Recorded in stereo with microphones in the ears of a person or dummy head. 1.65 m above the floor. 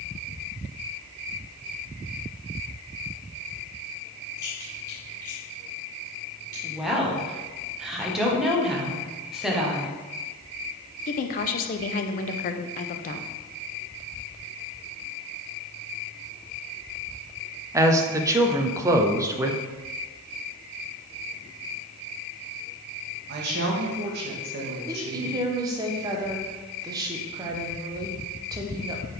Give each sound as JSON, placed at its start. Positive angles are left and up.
{"t": 4.4, "sound": "a crack", "side_deg": 15, "distance_m": 3.0}
{"t": 6.6, "sound": "a woman speaking", "side_deg": -5, "distance_m": 1.5}
{"t": 11.1, "sound": "a woman speaking", "side_deg": 40, "distance_m": 0.7}
{"t": 17.7, "sound": "a man speaking", "side_deg": -20, "distance_m": 0.8}
{"t": 23.3, "sound": "a woman speaking", "side_deg": -55, "distance_m": 1.4}
{"t": 24.9, "sound": "a woman speaking", "side_deg": -25, "distance_m": 1.1}